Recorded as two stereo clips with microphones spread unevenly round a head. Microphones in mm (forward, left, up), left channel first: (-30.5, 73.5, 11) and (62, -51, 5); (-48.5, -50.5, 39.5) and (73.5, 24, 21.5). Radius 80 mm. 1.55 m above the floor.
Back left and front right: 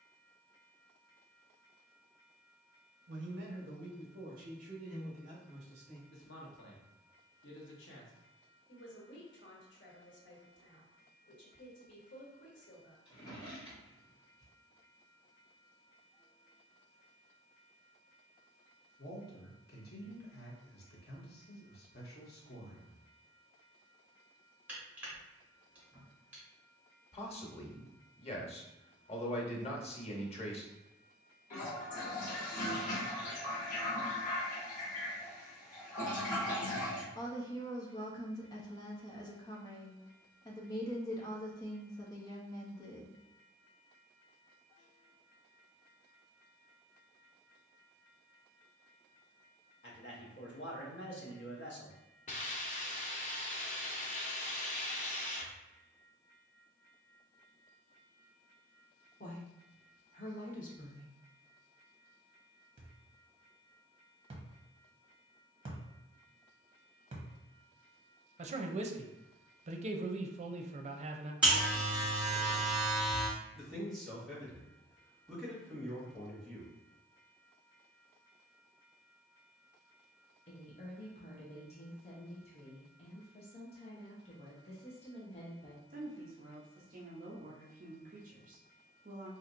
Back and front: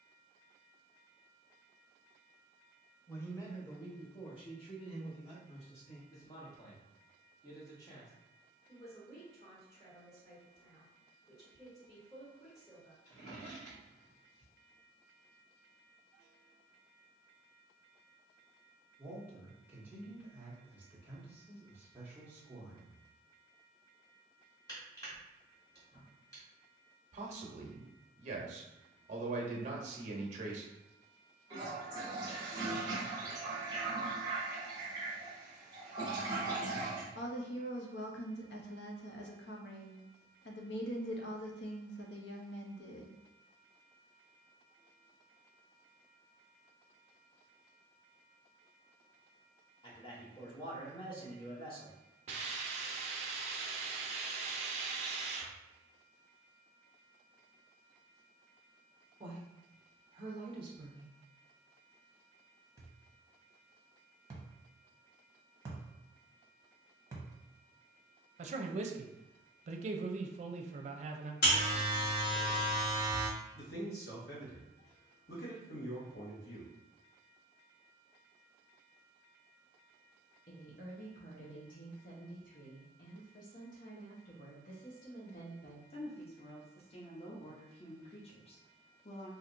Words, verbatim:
When he met her the week before, she treated him with the utmost esteem. It's not a plan. It is a chance. He was a week trying to tread on this fatal town, which appeared to be full of quicksilver. Walter continued to act as the Countess's special squire. Possibly, yes, although I did not see any trace. All the heroes welcomed Atalanta as a comrade, and the maiden did all the things that the young man did. After that, he pours water and medicine into a vessel. Why, her light is burning. I tried whiskey, but it gave relief only for about half an hour. The thing is self-evident. Look at it from your point of view. In the early part of eighteen seventy-three, and for some time afterward, the system invented by... Some of these worlds sustain a low order of human creatures, who along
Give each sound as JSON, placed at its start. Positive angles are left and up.
{"t": 3.1, "sound": "a man speaking", "azimuth_deg": -75, "distance_m": 1.0}
{"t": 6.1, "sound": "a man speaking", "azimuth_deg": 145, "distance_m": 1.2}
{"t": 8.7, "sound": "a man speaking", "azimuth_deg": 145, "distance_m": 1.7}
{"t": 13.1, "sound": "a drawer", "azimuth_deg": -175, "distance_m": 1.7}
{"t": 19.0, "sound": "a man speaking", "azimuth_deg": 115, "distance_m": 1.1}
{"t": 24.7, "sound": "crushing", "azimuth_deg": -130, "distance_m": 1.4}
{"t": 27.1, "sound": "a man speaking", "azimuth_deg": 75, "distance_m": 1.0}
{"t": 31.5, "sound": "a toilet flushing", "azimuth_deg": 105, "distance_m": 1.3}
{"t": 37.1, "sound": "a woman speaking", "azimuth_deg": -165, "distance_m": 0.7}
{"t": 49.8, "sound": "a man speaking", "azimuth_deg": 155, "distance_m": 1.3}
{"t": 52.3, "sound": "a hiss", "azimuth_deg": 85, "distance_m": 0.9}
{"t": 59.2, "sound": "a woman speaking", "azimuth_deg": 95, "distance_m": 1.1}
{"t": 62.8, "sound": "a thud", "azimuth_deg": -35, "distance_m": 0.9}
{"t": 68.4, "sound": "a man speaking", "azimuth_deg": -10, "distance_m": 0.6}
{"t": 71.4, "sound": "a buzzer", "azimuth_deg": -135, "distance_m": 2.0}
{"t": 73.5, "sound": "a man speaking", "azimuth_deg": -145, "distance_m": 1.4}
{"t": 80.5, "sound": "a woman speaking", "azimuth_deg": 180, "distance_m": 0.9}
{"t": 85.9, "sound": "a woman speaking", "azimuth_deg": -100, "distance_m": 0.7}